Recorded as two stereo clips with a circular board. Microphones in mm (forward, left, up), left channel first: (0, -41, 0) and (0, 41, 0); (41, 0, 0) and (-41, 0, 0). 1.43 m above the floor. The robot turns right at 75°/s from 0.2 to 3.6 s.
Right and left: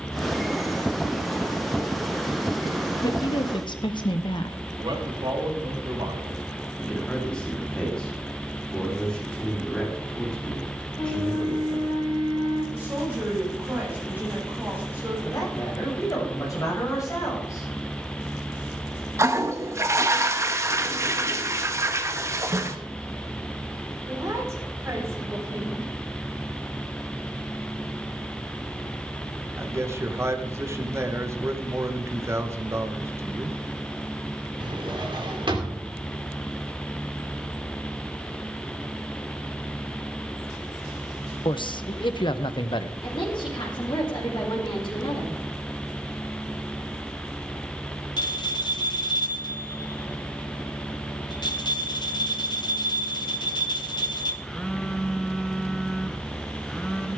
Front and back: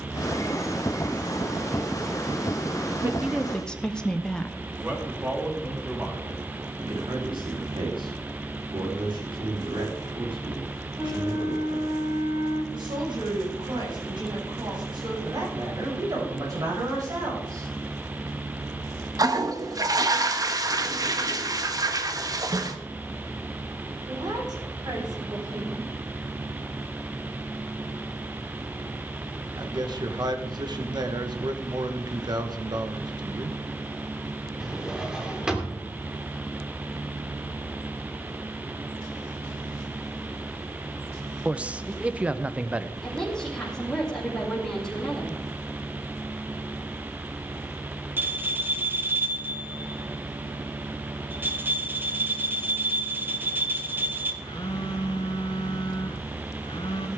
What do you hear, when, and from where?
3.0 s a woman speaking: 125° right, 1.0 m; by 4.6 s 80° right, 1.0 m
4.8 s a man speaking: 110° left, 3.5 m
6.8 s a man speaking: 170° right, 4 m
11.0 s a flute: 125° right, 8 m
12.7 s a woman speaking: 160° left, 8 m
15.2 s a man speaking: 140° right, 8.5 m
19.2 s a toilet flushing: 145° left, 1.2 m
24.1 s a woman speaking: 145° left, 4.5 m
29.6 s a man speaking: 150° left, 1.4 m
34.6 s a drawer: 100° left, 2.5 m
41.5 s a man speaking: 105° right, 0.8 m
43.0 s a woman speaking: 85° right, 4 m
48.2 s a bell: 115° right, 1.3 m
54.4 s a phone buzzing: 5° right, 1.0 m